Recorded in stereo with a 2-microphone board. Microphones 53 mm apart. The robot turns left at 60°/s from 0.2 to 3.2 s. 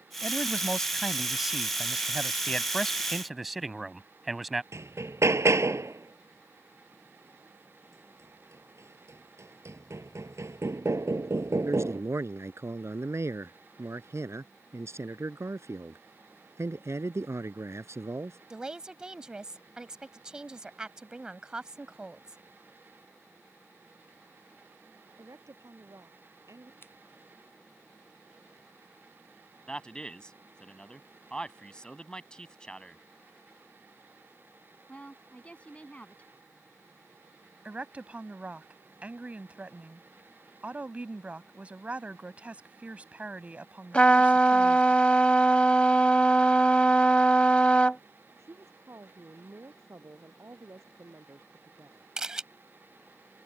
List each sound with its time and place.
0.2 s a man speaking: 60° left; by 2.6 s 80° right
2.5 s a man speaking: 40° left; by 4.6 s 5° right
4.7 s hammering: 60° right (ahead or behind)
11.7 s a man speaking: 60° right (ahead or behind)
18.5 s a woman speaking: 15° right (ahead or behind)
25.2 s a woman speaking: 70° right (ahead or behind)
26.8 s scissors: 45° left (ahead or behind)
29.7 s a man speaking: 15° left (ahead or behind)
34.9 s a woman speaking: 25° left (ahead or behind)
37.6 s a woman speaking: 25° right (ahead or behind)
43.9 s a trumpet: 20° left (ahead or behind)
48.4 s a woman speaking: 65° right (ahead or behind)
52.2 s a camera shutter: 15° right (ahead or behind)